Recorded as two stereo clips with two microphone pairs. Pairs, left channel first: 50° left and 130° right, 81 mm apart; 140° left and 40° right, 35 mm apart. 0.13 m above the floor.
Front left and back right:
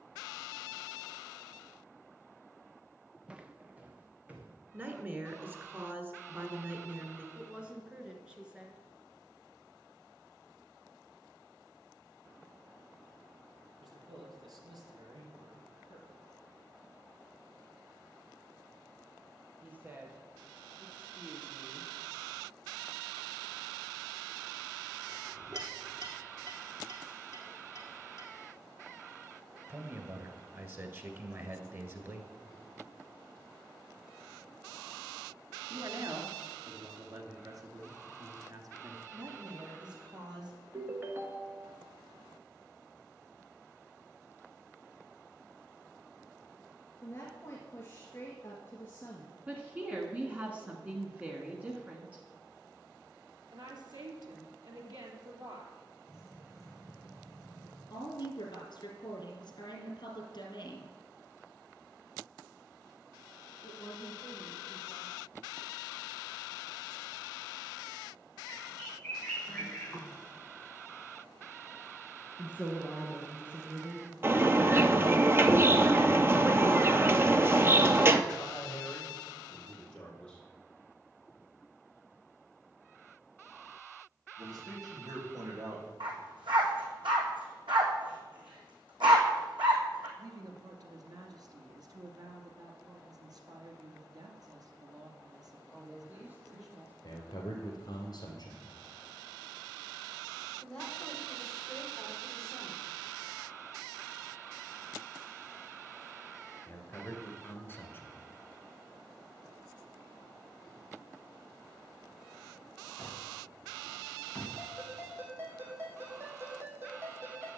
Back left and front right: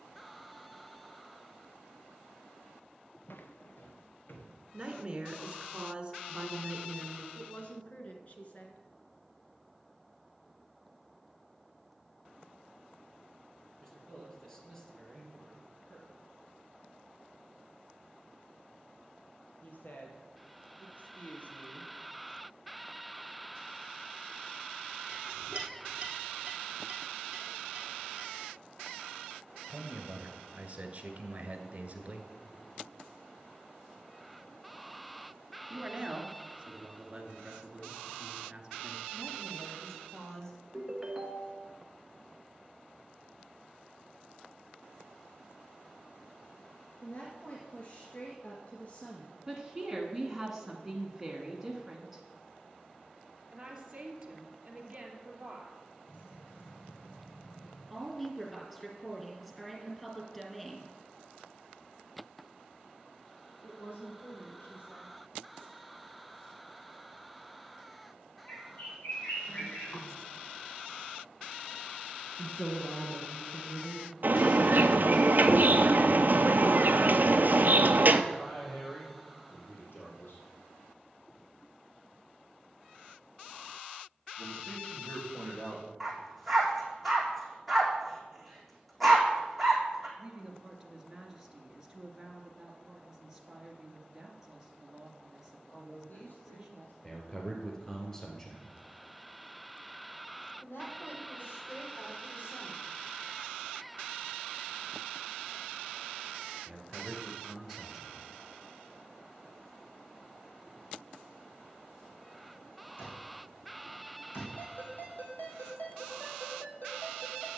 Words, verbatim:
Nightmare is caused by the nightmare maker. It wasn't prudent, she said. Mister Phillips dismissed her inquiry. He said, "Excuse me." "Tell me about it," I said, shaking my head dazedly. "You are now," said Doctor Levin aggressively, pushing his task to finish. "Nightmare is caused..." From that point, push straight up to the summit. But here we have something very different. And I saved him, and again forgot. All Etherbox recordings are in the public domain. It wasn't prudent, she said. I'm so reliable, he said, really. "Hi, Harry," repeated Jarvis. When station here pointed out... Leaving a part to His Majesty is to avow that that part has inspired you with doubts as to the lawfulness of all those decisions. They are covered with consumption. From that point, push straight up to the summit. They are covered with consumption.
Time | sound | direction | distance
3.3 | footsteps | 150° left | 0.8 m
4.7 | a woman speaking | 85° right | 1.6 m
7.3 | a woman speaking | 155° left | 1.8 m
13.8 | a man speaking | 150° right | 3 m
19.6 | a woman speaking | 165° left | 2.5 m
25.1 | a clink | 105° right | 1.9 m
29.7 | a man speaking | 85° right | 1.7 m
35.7 | a man speaking | 110° right | 1.7 m
39.1 | a woman speaking | 150° right | 4 m
40.7 | a ringtone | 110° right | 1.0 m
47.0 | a woman speaking | 100° left | 2.0 m
49.5 | a woman speaking | 115° right | 1.4 m
53.5 | a woman speaking | 115° right | 2.5 m
56.1 | keys jangling | 145° left | 5.5 m
57.9 | a woman speaking | 55° left | 2.5 m
63.6 | a woman speaking | 120° left | 3.5 m
68.5 | a bird | 125° left | 4 m
72.4 | a woman speaking | 165° left | 1.5 m
74.2 | a bird | 75° right | 0.6 m
78.3 | a man speaking | 125° left | 5.5 m
84.4 | a man speaking | 170° right | 5 m
86.0 | a dog barking | 140° right | 3.5 m
90.2 | a woman speaking | 120° right | 2 m
95.7 | a woman speaking | 160° left | 3.5 m
97.0 | a man speaking | 65° left | 2 m
100.6 | a woman speaking | 130° left | 5.5 m
106.7 | a man speaking | 35° left | 1.7 m
113.0 | an alarm clock | 125° left | 5.5 m
114.6 | a ringtone | 170° left | 3 m